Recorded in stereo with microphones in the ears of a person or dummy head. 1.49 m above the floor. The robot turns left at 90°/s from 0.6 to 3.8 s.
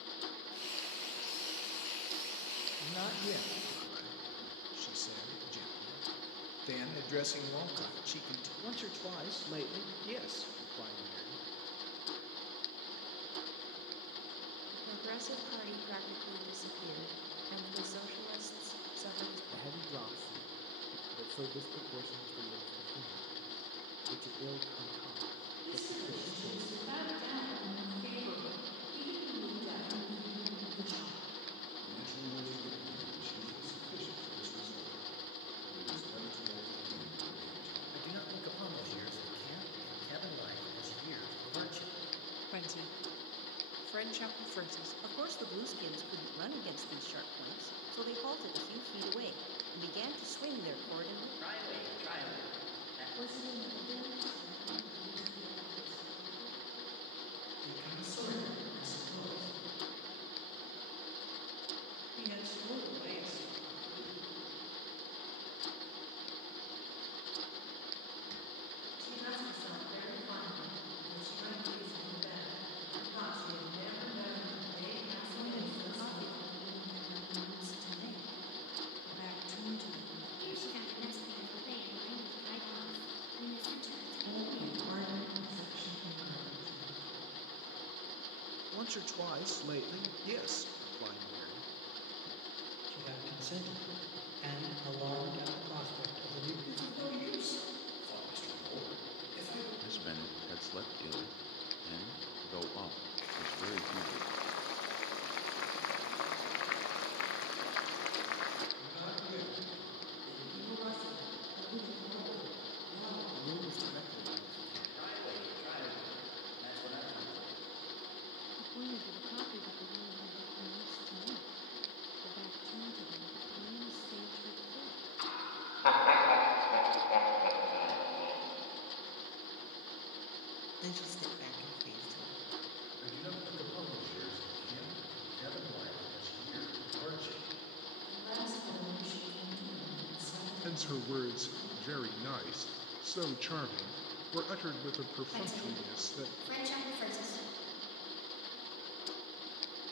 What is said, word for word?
Not yet, she said gently. Then, addressing Walcott, she continued. Once or twice lately, yes, replied Mary. The Progressive Party practically disappeared, and the Socialists suffered a heavy drop, but so disproportionate to the lives of humans, which are ill control. This solution is without a doubt in favor of even the moved out from the union of the child. National legislation is sufficient for this result. It is better to go to the I do not look upon those years of camp and cabin life as years of hardship. Twenty. Fred chuckled verses. Of course, the Blueskins couldn't run against these sharp points, so they halted a few feet away and began to swing their cord and try away, try away. That was the concern, I suppose. He had stolen ways. She asked herself very fondly when she went to his in bed and thought she had never known a day passing in so coffee to make. Back to me. Here she found a nest bed with a lined with dry moss, and in the center a tiny garden section emerged. Once or twice lately, yes, replied Mary. She had consented, and alarmed at the prospect of the new. It's of no use, thought Mister Moore. If I Miss Bennet had slept ill, and, though up, was very feeble. Not yet. The evil lesson, the wicked world. No, the moon was directly. Try away, try away. That's what I thought. He pointed to the coffee that the woman had announced to me. The back turned to them, and then the stage had filled. Then she stepped back and faced him. I do not look upon those years of camp and cabin life as years of hardship. The last one she came to him and said. Hence her words, very nice, so charming, were uttered with a perfunctoriness that. French apple verses.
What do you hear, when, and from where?
2.8 s a man speaking: 15° left (ahead or behind), 0.9 m; by 8.5 s 75° left (ahead or behind), 0.9 m
8.6 s a man speaking: centre (ahead or behind), 0.6 m
14.7 s a woman speaking: 65° right (ahead or behind), 0.8 m
19.5 s a man speaking: 20° right (ahead or behind), 0.6 m
25.6 s a woman speaking: 35° right (ahead or behind), 3.5 m
31.8 s a man speaking: 35° left (ahead or behind), 3 m
37.9 s a man speaking: 75° left (ahead or behind), 1.3 m
42.5 s a woman speaking: 75° left (ahead or behind), 0.6 m
45.0 s a woman speaking: 85° right, 0.6 m
51.4 s a man speaking: 5° right (ahead or behind), 3.5 m
53.2 s a woman speaking: 5° left (ahead or behind), 2.5 m
57.6 s a woman speaking: 85° left, 4.5 m
62.2 s a woman speaking: 50° right (ahead or behind), 3 m
69.0 s a woman speaking: 60° left (ahead or behind), 5 m
75.2 s a woman speaking: 70° left (ahead or behind), 2 m
80.4 s a woman speaking: 60° left (ahead or behind), 2.5 m
84.2 s a woman speaking: 70° right (ahead or behind), 1.6 m
88.7 s a man speaking: 70° right (ahead or behind), 0.6 m
92.9 s a man speaking: 40° right (ahead or behind), 1.8 m
96.6 s a man speaking: 60° left (ahead or behind), 4 m
99.8 s a man speaking: 20° left (ahead or behind), 0.6 m
103.2 s boiling: 70° left (ahead or behind), 0.6 m
108.8 s a man speaking: 60° left (ahead or behind), 3.5 m
110.2 s a woman speaking: 70° right (ahead or behind), 2.5 m
113.3 s a man speaking: 70° left (ahead or behind), 1.0 m
115.0 s a man speaking: 45° left (ahead or behind), 3 m
118.6 s a woman speaking: 35° left (ahead or behind), 0.5 m
125.2 s laughter: 50° left (ahead or behind), 2.0 m
130.8 s a woman speaking: 65° left (ahead or behind), 1.2 m
133.0 s a man speaking: 20° left (ahead or behind), 2.5 m
138.1 s a woman speaking: 85° left, 5 m
140.6 s a man speaking: 5° right (ahead or behind), 0.5 m
145.3 s a woman speaking: 80° left, 2.5 m